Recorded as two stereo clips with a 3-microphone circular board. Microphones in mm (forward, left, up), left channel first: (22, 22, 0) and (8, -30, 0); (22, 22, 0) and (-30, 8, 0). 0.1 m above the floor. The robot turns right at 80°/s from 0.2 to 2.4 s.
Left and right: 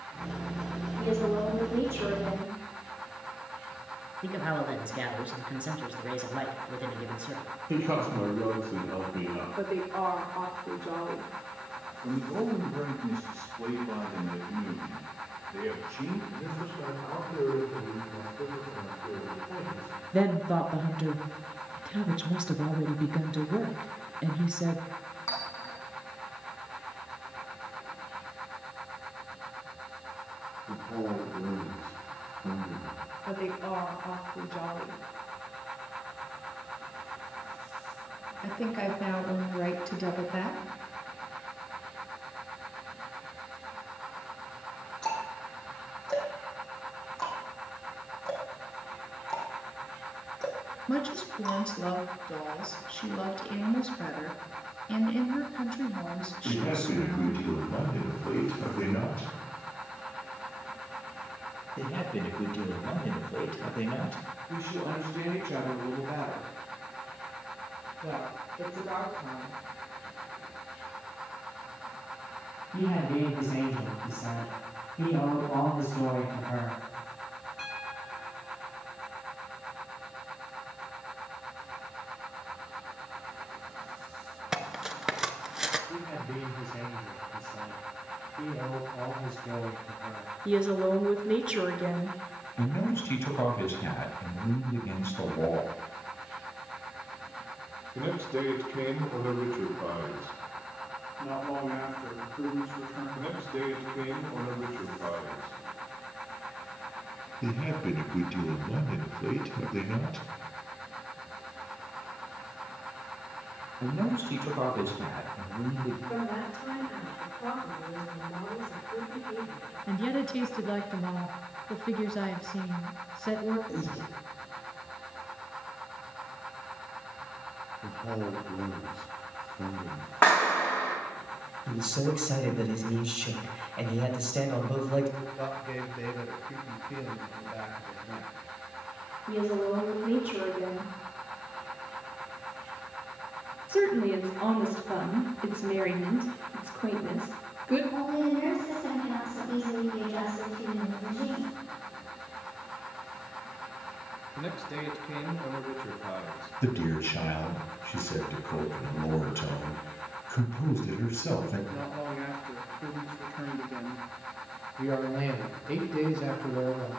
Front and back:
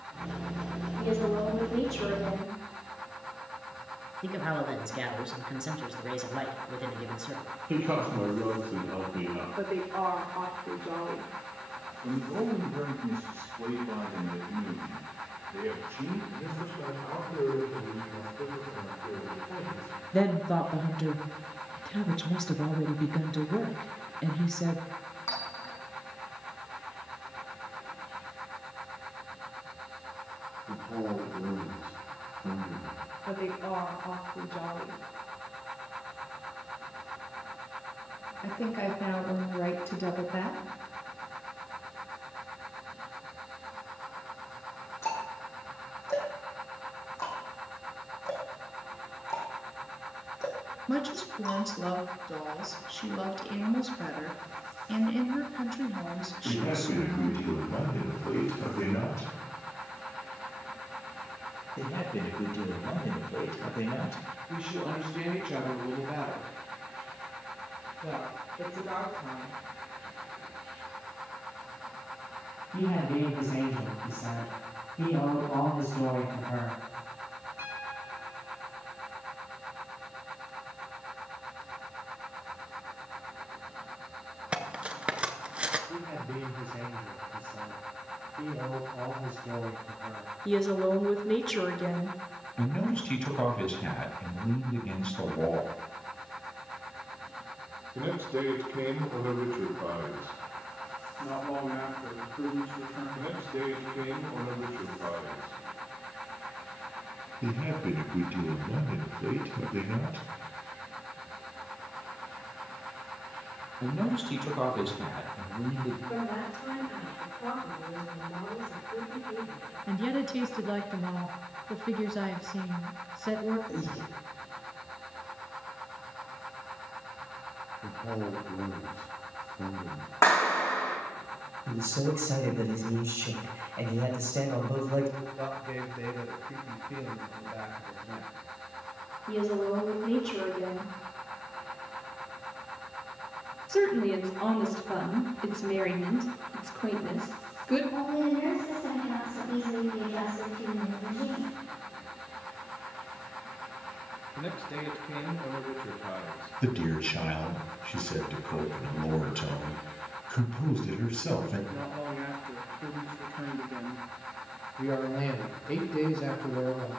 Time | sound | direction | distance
1.0 | a woman speaking | 145° right | 6.5 m
4.2 | a man speaking | 110° right | 1.7 m
7.7 | a man speaking | 115° right | 3.5 m
9.6 | a woman speaking | 115° right | 7 m
12.0 | a man speaking | 135° right | 4.5 m
16.3 | a man speaking | 20° left | 5.5 m
20.1 | a woman speaking | 50° right | 1.2 m
25.3 | a clink | 40° left | 4 m
30.7 | a man speaking | 120° right | 4.5 m
33.3 | a woman speaking | straight ahead | 2.5 m
38.4 | a woman speaking | 5° left | 1.9 m
45.0 | ticking | straight ahead | 3.5 m
50.9 | a woman speaking | 95° left | 1.5 m
56.4 | a man speaking | 15° left | 5.5 m
61.8 | a man speaking | 15° left | 3 m
64.5 | a woman speaking | 95° right | 3 m
68.0 | a woman speaking | 65° right | 3 m
72.7 | a man speaking | 35° left | 5 m
77.6 | a piano | 175° left | 1.6 m
84.5 | cutlery clinking | 170° right | 0.7 m
85.9 | a man speaking | 175° left | 1.8 m
90.5 | a woman speaking | 55° right | 1.2 m
92.6 | a man speaking | 75° left | 2 m
98.0 | a man speaking | 135° right | 2.5 m
101.2 | a man speaking | 20° right | 5.5 m
103.2 | a man speaking | 150° right | 6 m
107.4 | a man speaking | 160° left | 2 m
113.8 | a man speaking | 75° right | 2.5 m
116.1 | a woman speaking | 25° left | 4.5 m
119.9 | a woman speaking | 125° left | 1.1 m
123.7 | breathing | 40° left | 1.8 m
127.8 | a man speaking | 20° right | 1.6 m
130.2 | a clap | 15° left | 6 m
131.7 | a man speaking | 175° right | 3 m
135.2 | a man speaking | 165° left | 2 m
139.3 | a woman speaking | 55° right | 2 m
143.7 | a woman speaking | 55° right | 2.0 m
147.9 | a woman speaking | 10° right | 6 m
154.4 | a man speaking | 5° right | 1.9 m
156.6 | a man speaking | 75° left | 2.0 m
161.7 | a man speaking | 165° right | 1.4 m
164.8 | a man speaking | 40° right | 2.5 m